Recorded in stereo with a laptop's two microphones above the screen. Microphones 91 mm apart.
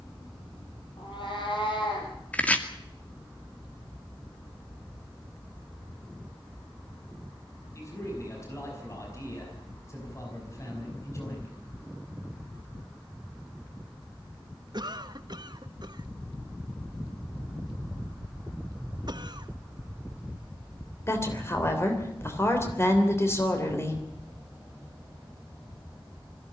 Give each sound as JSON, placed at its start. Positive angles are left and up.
{"t": 1.0, "sound": "a cat meowing", "side_deg": 60, "distance_m": 5.0}
{"t": 2.3, "sound": "chopping", "side_deg": 15, "distance_m": 2.5}
{"t": 7.8, "sound": "a man speaking", "side_deg": 35, "distance_m": 5.5}
{"t": 14.7, "sound": "a cough", "side_deg": -55, "distance_m": 1.4}
{"t": 21.1, "sound": "a woman speaking", "side_deg": 30, "distance_m": 3.0}